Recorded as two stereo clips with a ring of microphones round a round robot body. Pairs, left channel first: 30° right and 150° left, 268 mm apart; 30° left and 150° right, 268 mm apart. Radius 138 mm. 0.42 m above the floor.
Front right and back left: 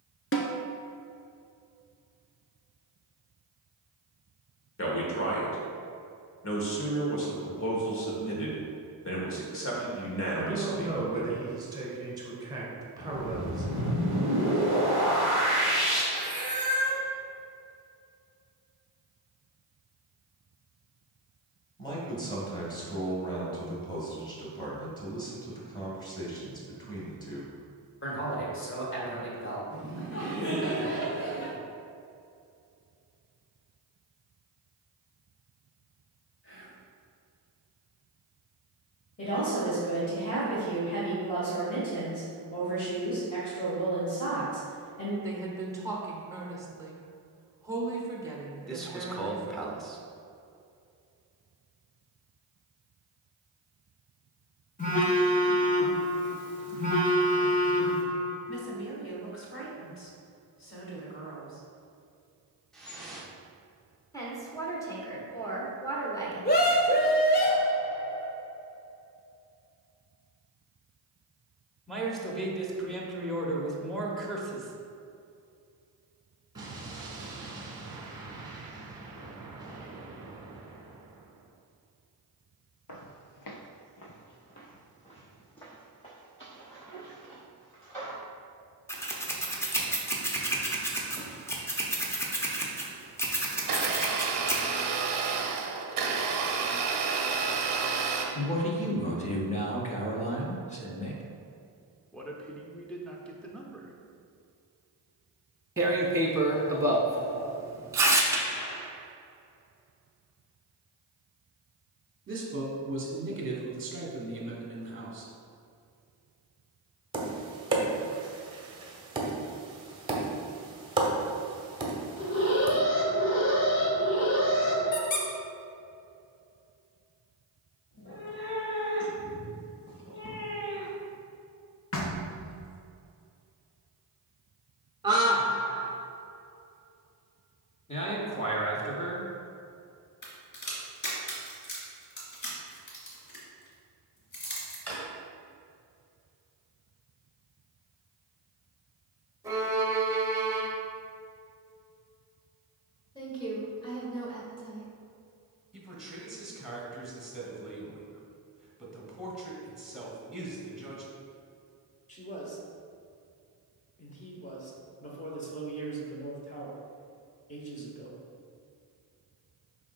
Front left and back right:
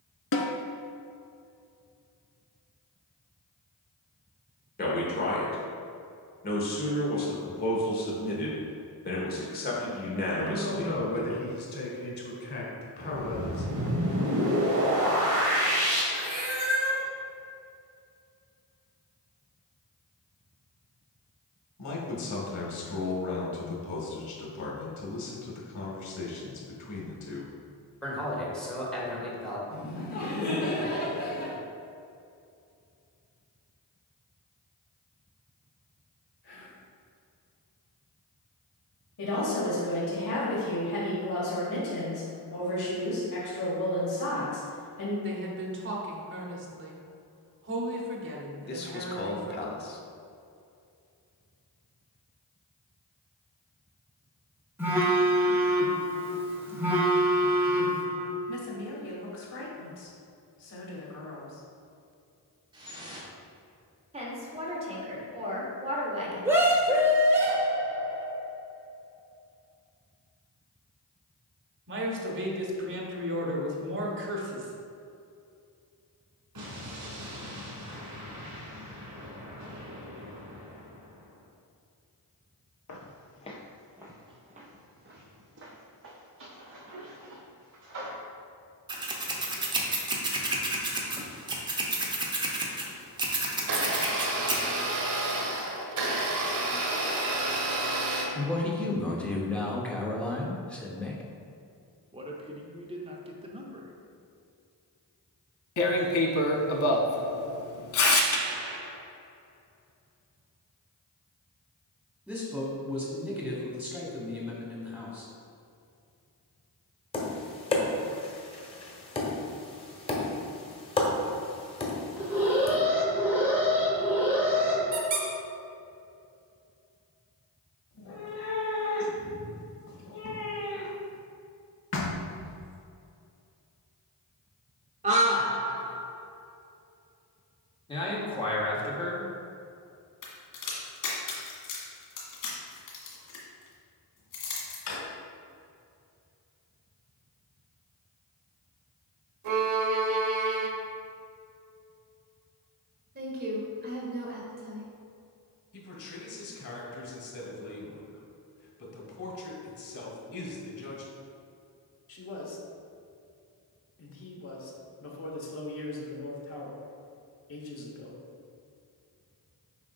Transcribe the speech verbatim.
Shall we try it? No sooner was the proposal submitted than it was accepted unanimously. I don't know whether he's taken into account the parallelism. Mike would sometimes stroll around to the postage department to listen to the conversations between the two. Burn holidays so evidently developing. It also is good to have with you heavy gloves or mittens, overshoes, extra woolen socks, and they had been talking earnestly, wholly forgetting this was called the palace. Miss Amelia looks frightened. So do the girls. Hence, water tankard or water wagon. Myers obeyed this peremptory order with more curses. What are you going to do now, Caroline? Said Mick. What a pity we did not get the number. Tearing paper above. This book was indicative of the strength of the amendment in the House. May I inquire after her? Thank you. I have no appetite. He portrays his characters instead of labeling them, but the portrait itself is the judgment. She was, and he was, before the slow years of the North Tower. Ages ago.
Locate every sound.
0.3 s a snare drum: 20° left, 0.9 m
4.8 s a man speaking: 15° right, 1.2 m
10.4 s a man speaking: 75° left, 1.5 m
13.0 s a whoosh: 125° right, 1.8 m
16.1 s a cat meowing: 115° right, 2 m
21.8 s a man speaking: 45° left, 1.9 m
28.0 s a man speaking: 55° right, 1.6 m
29.7 s laughter: 10° right, 1.5 m
36.4 s whispering: straight ahead, 2 m
39.2 s a woman speaking: 30° left, 1.7 m
45.2 s a woman speaking: 135° right, 1.2 m
48.7 s a man speaking: 60° left, 1.0 m
54.8 s a phone buzzing: 75° right, 1.1 m
58.5 s a woman speaking: 10° left, 2.0 m
62.7 s dripping: 115° right, 1.2 m
64.1 s a woman speaking: 100° right, 1.4 m
66.5 s a scream: 70° right, 1.4 m
71.9 s a man speaking: 120° right, 1.2 m
76.5 s an explosion: 135° right, 2 m
82.9 s footsteps: straight ahead, 0.7 m; by 88.2 s 110° right, 3.5 m
88.9 s scissors: 100° right, 0.9 m
93.6 s a blender: 155° right, 1.1 m
98.3 s a man speaking: 50° right, 0.9 m
102.1 s a man speaking: 110° right, 0.8 m
105.8 s tearing paper: 70° left, 0.7 m
112.3 s a man speaking: 125° left, 1.2 m
117.1 s tapping: 90° left, 1.0 m
122.2 s an alarm: 65° right, 1.2 m
124.9 s a squeak: 90° right, 0.8 m
127.9 s a cat meowing: 20° left, 1.5 m
131.9 s knocking: 5° right, 1.1 m
135.0 s a scream: 155° right, 1.0 m
137.9 s a man speaking: 15° right, 1.2 m
140.2 s a crack: 25° left, 1.8 m
144.9 s a drawer: 55° left, 1.5 m
149.4 s a violin: 130° right, 0.7 m
153.2 s a woman speaking: 100° right, 1.5 m
155.7 s a man speaking: 60° left, 1.8 m
162.1 s a man speaking: 25° left, 1.2 m